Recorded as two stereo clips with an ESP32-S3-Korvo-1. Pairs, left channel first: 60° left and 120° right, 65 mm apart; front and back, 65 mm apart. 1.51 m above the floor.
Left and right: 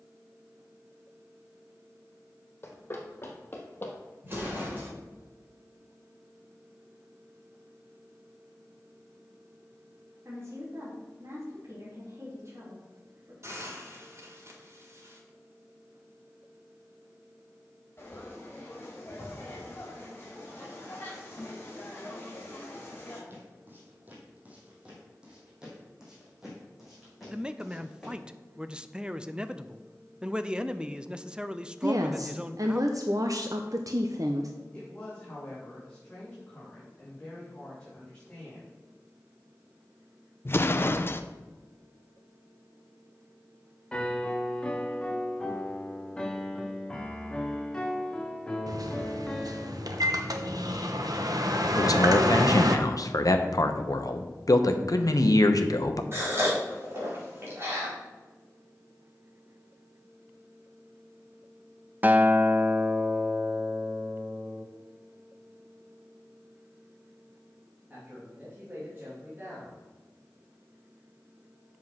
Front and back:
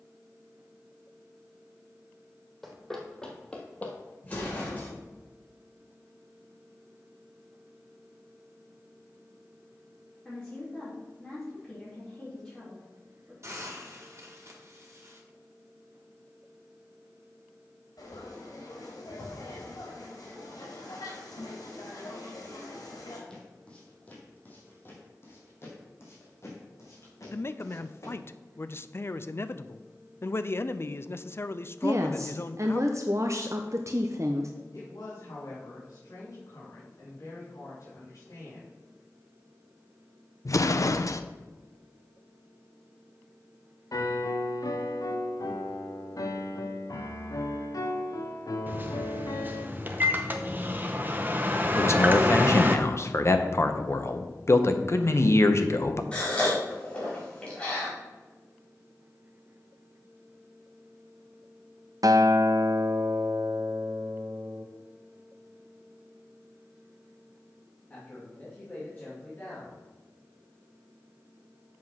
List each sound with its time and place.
2.6 s running footsteps: 90° left, 2 m; by 4.1 s 30° left, 1.7 m
4.2 s an explosion: 65° right, 4 m
10.2 s a woman speaking: 75° right, 3.5 m
13.4 s a hiss: 150° right, 1.9 m
18.0 s frying: 5° left, 4 m
23.3 s footsteps: 75° right, 3 m; by 28.1 s 30° right, 5 m
27.3 s a man speaking: 45° right, 0.5 m
31.8 s a woman speaking: 145° right, 0.7 m
34.7 s a woman speaking: 15° right, 3 m
40.5 s an explosion: 15° left, 0.5 m
43.9 s a piano: 15° right, 1.0 m
48.7 s a microwave: 120° right, 0.9 m
51.8 s a man speaking: 45° left, 0.9 m
56.1 s a gasp: 70° right, 4.5 m
62.0 s a guitar: 175° left, 0.5 m
67.9 s a man speaking: 60° right, 2.5 m